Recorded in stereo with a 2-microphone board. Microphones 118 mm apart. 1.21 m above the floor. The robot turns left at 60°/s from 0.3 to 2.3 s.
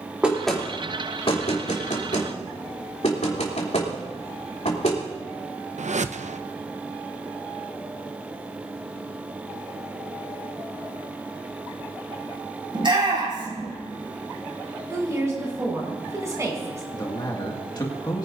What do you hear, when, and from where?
0.2 s knocking: 10° right (ahead or behind), 3 m; by 5.0 s 70° left (ahead or behind), 3 m
5.8 s a whoosh: 85° right, 0.6 m
12.7 s a shout: 40° right (ahead or behind), 6.5 m
14.9 s a woman speaking: 25° right (ahead or behind), 5 m
16.9 s a man speaking: 35° left (ahead or behind), 1.9 m